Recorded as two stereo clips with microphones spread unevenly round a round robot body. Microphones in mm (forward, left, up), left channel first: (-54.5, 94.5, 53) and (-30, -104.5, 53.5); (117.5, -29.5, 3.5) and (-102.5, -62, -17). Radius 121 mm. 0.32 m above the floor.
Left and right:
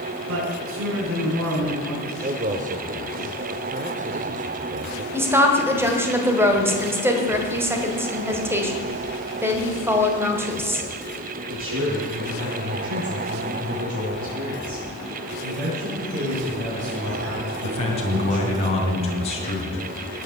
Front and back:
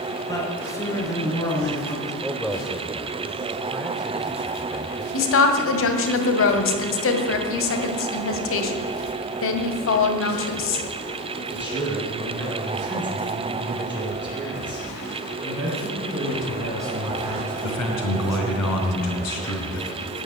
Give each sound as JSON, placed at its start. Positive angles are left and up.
{"t": 0.3, "sound": "a man speaking", "azimuth_deg": -70, "distance_m": 3.5}
{"t": 2.2, "sound": "a man speaking", "azimuth_deg": -90, "distance_m": 1.1}
{"t": 5.1, "sound": "a woman speaking", "azimuth_deg": -5, "distance_m": 2.0}
{"t": 11.5, "sound": "a man speaking", "azimuth_deg": -75, "distance_m": 6.0}
{"t": 15.4, "sound": "a man speaking", "azimuth_deg": -95, "distance_m": 4.0}
{"t": 17.6, "sound": "a man speaking", "azimuth_deg": 35, "distance_m": 3.0}